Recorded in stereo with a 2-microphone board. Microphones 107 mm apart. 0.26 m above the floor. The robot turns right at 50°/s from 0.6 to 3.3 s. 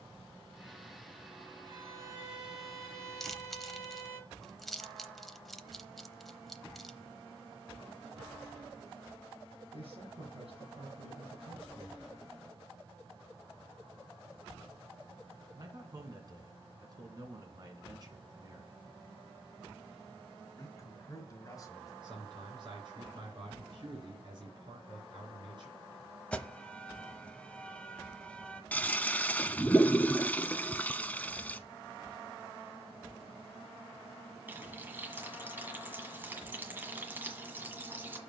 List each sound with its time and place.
1.7 s a violin: 55° right, 2 m; by 4.2 s 25° left, 2 m
3.2 s chewing: 5° left (ahead or behind), 0.6 m; by 7.0 s centre (ahead or behind), 0.6 m
9.7 s a man speaking: 65° right (ahead or behind), 4.5 m
15.6 s a man speaking: 40° right (ahead or behind), 2.0 m
20.6 s a man speaking: 35° left (ahead or behind), 1.8 m
22.0 s a man speaking: 55° right (ahead or behind), 3 m
26.3 s an alarm: 10° left (ahead or behind), 0.8 m
28.7 s a toilet flushing: 15° left (ahead or behind), 0.5 m
34.5 s frying: 20° right (ahead or behind), 1.8 m